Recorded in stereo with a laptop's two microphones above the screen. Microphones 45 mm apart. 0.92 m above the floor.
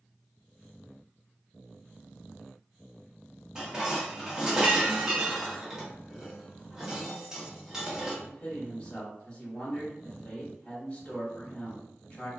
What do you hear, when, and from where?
3.5 s dishes clattering: 15° right (ahead or behind), 0.7 m
8.2 s a man speaking: 25° left (ahead or behind), 1.2 m